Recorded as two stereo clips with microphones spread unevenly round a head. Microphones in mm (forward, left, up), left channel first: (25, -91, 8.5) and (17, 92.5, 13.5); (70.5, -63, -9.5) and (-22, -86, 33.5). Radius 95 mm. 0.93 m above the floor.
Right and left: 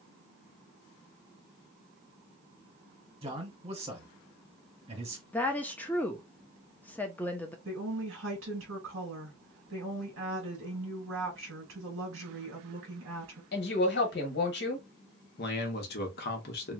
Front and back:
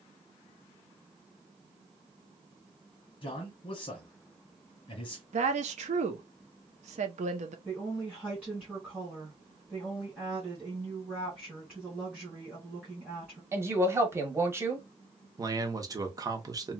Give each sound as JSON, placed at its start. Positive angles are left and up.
{"t": 3.2, "sound": "a man speaking", "azimuth_deg": 35, "distance_m": 1.6}
{"t": 5.3, "sound": "a woman speaking", "azimuth_deg": -170, "distance_m": 0.6}
{"t": 7.7, "sound": "a woman speaking", "azimuth_deg": 105, "distance_m": 1.6}
{"t": 13.5, "sound": "a woman speaking", "azimuth_deg": -90, "distance_m": 1.3}
{"t": 15.4, "sound": "a man speaking", "azimuth_deg": -100, "distance_m": 1.0}